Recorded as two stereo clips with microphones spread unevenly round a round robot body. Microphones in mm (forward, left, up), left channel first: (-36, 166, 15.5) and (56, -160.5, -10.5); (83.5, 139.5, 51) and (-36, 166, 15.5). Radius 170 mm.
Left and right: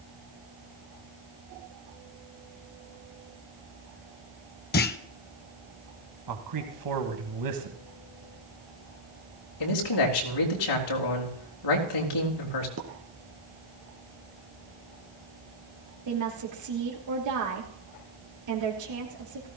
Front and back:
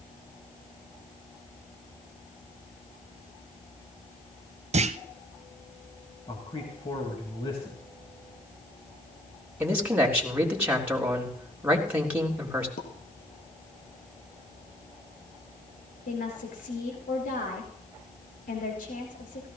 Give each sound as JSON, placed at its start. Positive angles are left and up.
{"t": 4.7, "sound": "a clunk", "azimuth_deg": 170, "distance_m": 0.5}
{"t": 6.3, "sound": "a man speaking", "azimuth_deg": -80, "distance_m": 1.8}
{"t": 9.6, "sound": "a man speaking", "azimuth_deg": 95, "distance_m": 4.0}
{"t": 12.8, "sound": "a pop", "azimuth_deg": -30, "distance_m": 2.5}
{"t": 16.1, "sound": "a woman speaking", "azimuth_deg": -35, "distance_m": 5.0}